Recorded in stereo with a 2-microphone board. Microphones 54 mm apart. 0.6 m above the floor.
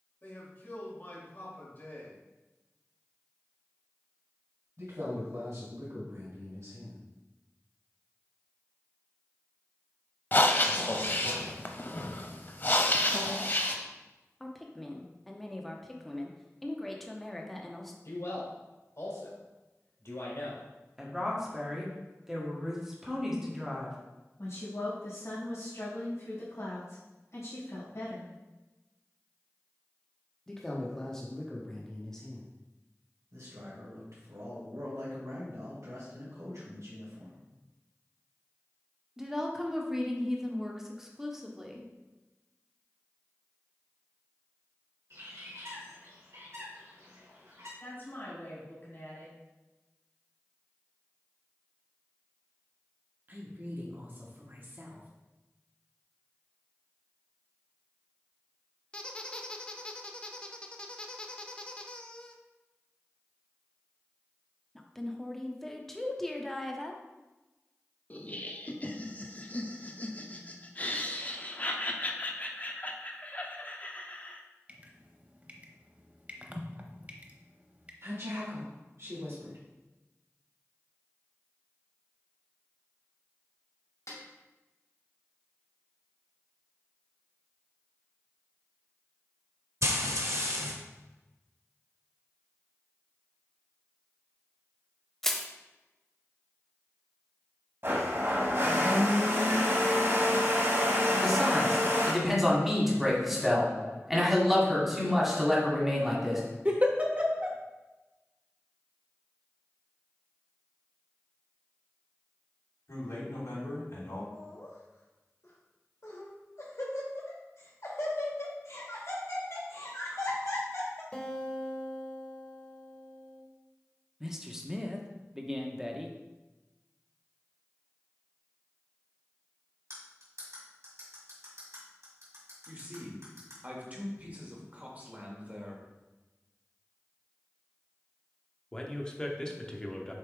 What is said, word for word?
They have killed my Papa Day. Dick found a glass of liquor brandy in his hand. Our picked men, and many of our picked women, immigrate to America and also... Do well. Also, do I know? At Roxbury, there were Ruth's ponies to drive. When she woke, the sun was struggling through the clouds, and she felt better. Dick found a glass of liquor brandy in his hand. This driver looked for all the world like a ragdoll dressed in a coachman's uniform. It did all come of reading heathen works exclusively. That's my way of looking at it. I'm reading also for myself. Not been hoarding food too, dear Diva. A jackal, she whispered. On me to break the spell, and I love her too much to let her remain like this. Through late November and all. Mister Smith, began Betty. You see, I've two pieces of copse land there. Why do you expect this particular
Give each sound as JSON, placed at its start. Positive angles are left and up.
{"t": 0.2, "sound": "a man speaking", "side_deg": 40, "distance_m": 2.0}
{"t": 4.8, "sound": "a man speaking", "side_deg": -60, "distance_m": 3.0}
{"t": 10.3, "sound": "breathing", "side_deg": 40, "distance_m": 0.6}
{"t": 14.4, "sound": "a woman speaking", "side_deg": 5, "distance_m": 0.7}
{"t": 18.1, "sound": "a man speaking", "side_deg": 70, "distance_m": 2.5}
{"t": 21.0, "sound": "a woman speaking", "side_deg": -10, "distance_m": 1.4}
{"t": 24.4, "sound": "a woman speaking", "side_deg": 65, "distance_m": 2.5}
{"t": 30.5, "sound": "a man speaking", "side_deg": 10, "distance_m": 0.9}
{"t": 33.3, "sound": "a man speaking", "side_deg": -75, "distance_m": 2.0}
{"t": 39.2, "sound": "a woman speaking", "side_deg": -10, "distance_m": 1.0}
{"t": 45.1, "sound": "a bird", "side_deg": -70, "distance_m": 2.0}
{"t": 47.8, "sound": "a woman speaking", "side_deg": 45, "distance_m": 3.0}
{"t": 53.3, "sound": "a woman speaking", "side_deg": -40, "distance_m": 1.1}
{"t": 58.9, "sound": "a squeak", "side_deg": 20, "distance_m": 0.6}
{"t": 64.8, "sound": "a woman speaking", "side_deg": 5, "distance_m": 0.8}
{"t": 68.1, "sound": "laughter", "side_deg": 30, "distance_m": 0.8}
{"t": 74.7, "sound": "dripping", "side_deg": -25, "distance_m": 0.7}
{"t": 78.0, "sound": "a woman speaking", "side_deg": -55, "distance_m": 2.0}
{"t": 84.1, "sound": "a snare drum", "side_deg": 75, "distance_m": 2.5}
{"t": 89.8, "sound": "frying", "side_deg": -70, "distance_m": 1.0}
{"t": 95.2, "sound": "crushing", "side_deg": 10, "distance_m": 0.7}
{"t": 97.8, "sound": "a blender", "side_deg": -45, "distance_m": 1.0}
{"t": 101.1, "sound": "a man speaking", "side_deg": -5, "distance_m": 1.7}
{"t": 106.7, "sound": "a giggle", "side_deg": -30, "distance_m": 0.9}
{"t": 112.9, "sound": "a man speaking", "side_deg": 75, "distance_m": 3.0}
{"t": 114.3, "sound": "laughter", "side_deg": 70, "distance_m": 2.0}
{"t": 121.1, "sound": "a guitar", "side_deg": 20, "distance_m": 1.2}
{"t": 124.2, "sound": "a man speaking", "side_deg": -10, "distance_m": 0.8}
{"t": 129.9, "sound": "cutlery clinking", "side_deg": -65, "distance_m": 2.5}
{"t": 132.7, "sound": "a man speaking", "side_deg": -30, "distance_m": 1.6}
{"t": 138.7, "sound": "a man speaking", "side_deg": 15, "distance_m": 1.0}